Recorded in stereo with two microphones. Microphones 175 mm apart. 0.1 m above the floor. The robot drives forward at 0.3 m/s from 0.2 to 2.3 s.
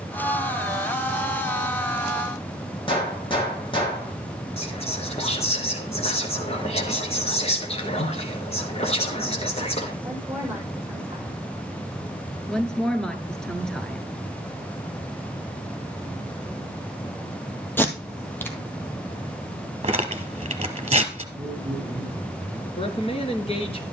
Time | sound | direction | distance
2.9 | a gunshot | 30° left (ahead or behind) | 3 m
4.6 | whispering | 35° left (ahead or behind) | 1.3 m
10.0 | a woman speaking | 10° right (ahead or behind) | 6.5 m
12.5 | a woman speaking | 5° left (ahead or behind) | 1.3 m
17.8 | tape being pulled | 10° left (ahead or behind) | 1.4 m
19.8 | tearing paper | 35° right (ahead or behind) | 1.1 m
21.3 | a man speaking | 30° right (ahead or behind) | 3 m
22.8 | a man speaking | 35° left (ahead or behind) | 1.4 m